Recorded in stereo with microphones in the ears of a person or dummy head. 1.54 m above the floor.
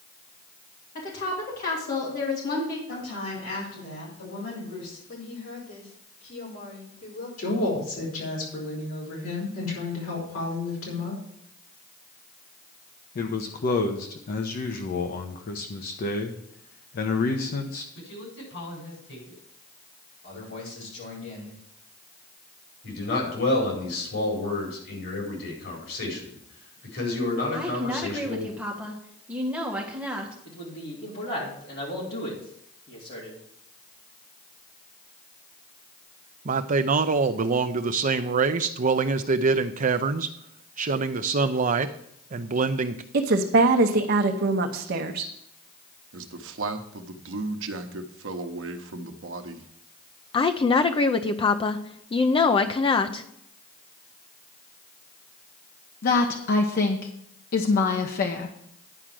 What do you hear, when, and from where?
0.9 s a woman speaking: 45° left (ahead or behind), 3 m
2.9 s a woman speaking: 75° left (ahead or behind), 6 m
5.1 s a woman speaking: 55° left (ahead or behind), 5.5 m
7.4 s a woman speaking: 70° left (ahead or behind), 5 m
13.2 s a man speaking: 50° left (ahead or behind), 1.0 m
17.9 s a man speaking: 90° left, 7 m
20.2 s a man speaking: 55° left (ahead or behind), 5 m
22.8 s a man speaking: 90° left, 4.5 m
27.5 s a woman speaking: 10° right (ahead or behind), 1.8 m
30.4 s a man speaking: 50° left (ahead or behind), 4 m
36.5 s a man speaking: 45° right (ahead or behind), 0.5 m
43.1 s a woman speaking: 55° right (ahead or behind), 0.9 m
46.1 s a man speaking: 85° right, 1.0 m
50.3 s a woman speaking: 25° left (ahead or behind), 0.6 m
56.0 s a woman speaking: 50° left (ahead or behind), 1.0 m